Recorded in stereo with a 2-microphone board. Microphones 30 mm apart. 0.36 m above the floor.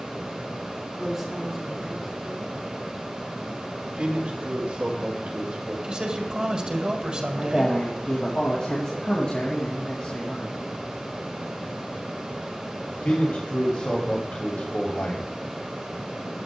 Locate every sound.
1.0 s a man speaking: 20° right (ahead or behind), 5 m
3.8 s a man speaking: 55° right (ahead or behind), 2.5 m
5.8 s a man speaking: 35° right (ahead or behind), 1.8 m
7.4 s a man speaking: 35° left (ahead or behind), 2.5 m
12.9 s a man speaking: 55° left (ahead or behind), 2 m